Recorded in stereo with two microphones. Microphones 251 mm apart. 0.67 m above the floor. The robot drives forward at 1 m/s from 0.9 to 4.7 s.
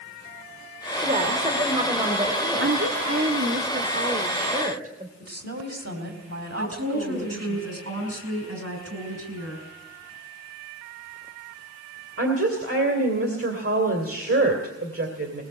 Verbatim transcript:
Yeah, something happened on the way. I'm just finding this is really shirt. The Snowy Summit, by an I told her the truth as honestly as I've told it here. I'm just ironing Mister Holland's shirt, objected Nick.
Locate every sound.
1.0 s a woman speaking: 30° right (ahead or behind), 2 m; by 2.8 s 15° right (ahead or behind), 3.5 m
2.6 s a woman speaking: 65° right (ahead or behind), 1.3 m; by 5.1 s 30° right (ahead or behind), 2.5 m
5.2 s a woman speaking: 80° right, 3.5 m
6.6 s a woman speaking: 70° right (ahead or behind), 5 m
12.2 s a woman speaking: 65° right (ahead or behind), 2.5 m